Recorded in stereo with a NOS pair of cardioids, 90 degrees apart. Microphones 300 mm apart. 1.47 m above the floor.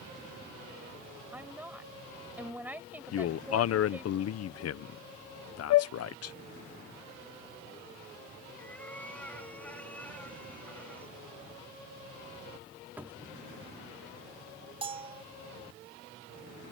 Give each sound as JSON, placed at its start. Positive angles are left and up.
{"t": 1.3, "sound": "a woman speaking", "azimuth_deg": -5}
{"t": 3.1, "sound": "a man speaking", "azimuth_deg": 55}
{"t": 5.7, "sound": "a flute", "azimuth_deg": 65}
{"t": 8.6, "sound": "a cat meowing", "azimuth_deg": 5}
{"t": 13.0, "sound": "a cupboard door", "azimuth_deg": -5}
{"t": 14.8, "sound": "a bell", "azimuth_deg": -15}